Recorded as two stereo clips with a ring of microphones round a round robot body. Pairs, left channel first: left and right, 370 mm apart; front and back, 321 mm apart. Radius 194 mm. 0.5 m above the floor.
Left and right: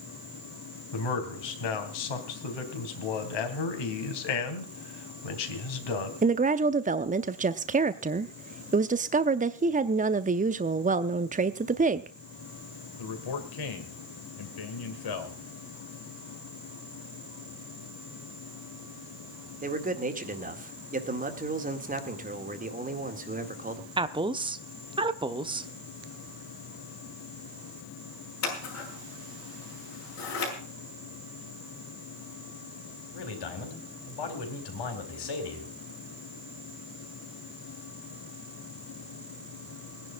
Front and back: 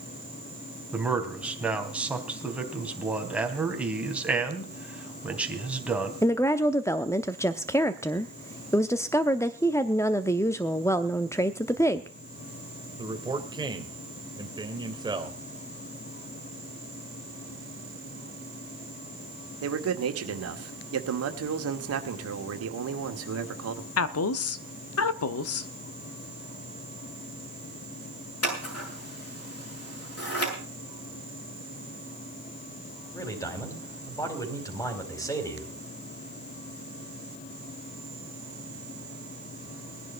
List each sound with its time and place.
0.9 s a man speaking: 95° left, 3.5 m
6.2 s a woman speaking: 65° right, 0.6 m
13.0 s a man speaking: 105° left, 3 m
19.6 s a man speaking: 155° right, 2 m
24.0 s a woman speaking: 15° right, 1.0 m
28.4 s scissors: 40° left, 7 m
33.1 s a man speaking: 80° left, 4.5 m